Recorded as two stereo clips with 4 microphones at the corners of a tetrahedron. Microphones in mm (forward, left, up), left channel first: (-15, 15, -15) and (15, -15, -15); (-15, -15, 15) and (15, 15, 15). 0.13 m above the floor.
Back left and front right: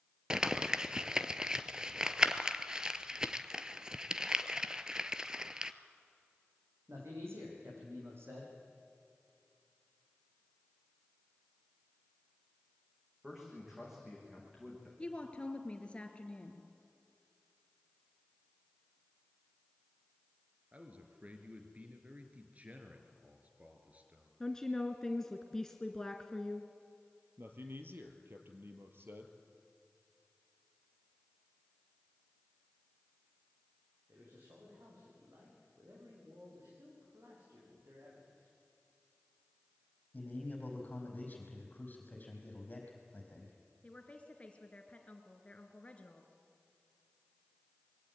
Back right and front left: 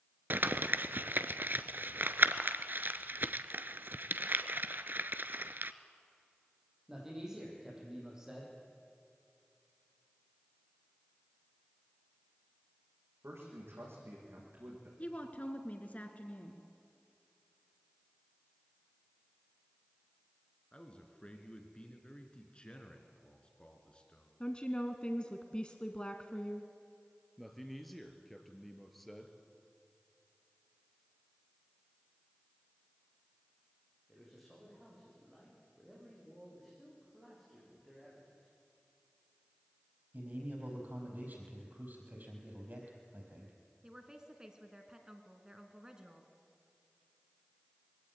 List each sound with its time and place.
0.3 s crumpling: 25° left, 0.6 m
6.9 s a man speaking: 30° right, 7 m
13.2 s a man speaking: 35° left, 7.5 m
15.0 s a woman speaking: 170° right, 2 m
20.7 s a man speaking: 80° right, 2 m
24.4 s a woman speaking: 165° right, 1.1 m
27.4 s a man speaking: 45° right, 2.5 m
34.1 s a man speaking: 40° right, 8.5 m
40.1 s a man speaking: 85° left, 5 m
43.8 s a woman speaking: 105° left, 1.9 m